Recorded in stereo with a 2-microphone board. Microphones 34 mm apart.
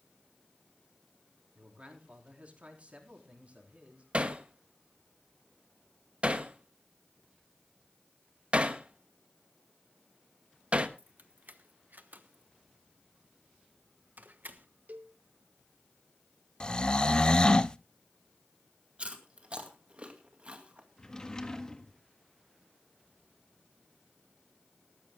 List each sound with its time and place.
1.6 s a man speaking: 45° right (ahead or behind), 4 m
4.1 s hammering: 40° right (ahead or behind), 1.1 m
11.0 s keys jangling: 60° right (ahead or behind), 1.2 m
14.9 s a cowbell: 55° right (ahead or behind), 1.0 m
16.6 s snoring: 25° left (ahead or behind), 0.6 m
19.0 s chewing: 35° right (ahead or behind), 2 m
21.0 s a drawer: 20° left (ahead or behind), 1.3 m